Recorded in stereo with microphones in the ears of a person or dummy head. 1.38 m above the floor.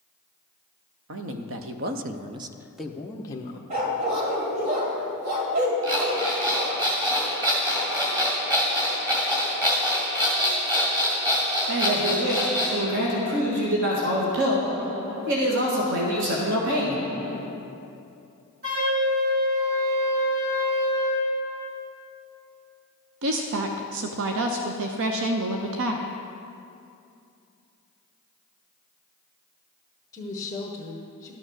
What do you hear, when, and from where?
1.1 s a man speaking: 65° right (ahead or behind), 0.8 m; by 3.6 s 25° left (ahead or behind), 0.8 m
3.7 s a dog barking: 40° right (ahead or behind), 1.9 m
5.8 s an alarm clock: 20° right (ahead or behind), 2.5 m
11.7 s a man speaking: 65° right (ahead or behind), 1.7 m
18.6 s a flute: 45° right (ahead or behind), 2 m
23.2 s a woman speaking: 75° right (ahead or behind), 0.7 m
30.1 s a woman speaking: 20° left (ahead or behind), 1.1 m